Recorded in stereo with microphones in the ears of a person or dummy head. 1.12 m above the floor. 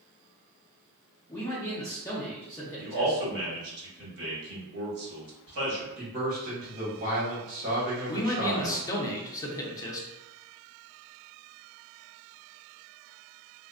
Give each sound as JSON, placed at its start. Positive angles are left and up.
{"t": 1.3, "sound": "a man speaking", "side_deg": 10, "distance_m": 0.5}
{"t": 2.8, "sound": "a man speaking", "side_deg": -60, "distance_m": 1.5}
{"t": 6.0, "sound": "a man speaking", "side_deg": -45, "distance_m": 1.3}
{"t": 8.1, "sound": "a man speaking", "side_deg": 20, "distance_m": 0.6}